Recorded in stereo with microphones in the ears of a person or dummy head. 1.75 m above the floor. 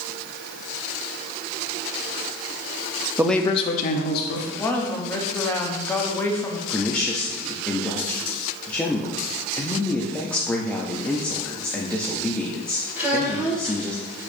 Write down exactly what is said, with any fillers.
The labors which animals perform. One of them ripped around and got away from it. Perniciously indulgent, general, and when the effects bring out an insolence and disobedience, then he uses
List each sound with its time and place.
3.2 s a man speaking: 10° right (ahead or behind), 0.5 m; by 4.5 s 70° left (ahead or behind), 1.2 m
4.6 s a woman speaking: 15° left (ahead or behind), 0.7 m
6.7 s a woman speaking: 10° left (ahead or behind), 0.5 m
12.9 s a child speaking: 5° right (ahead or behind), 1.9 m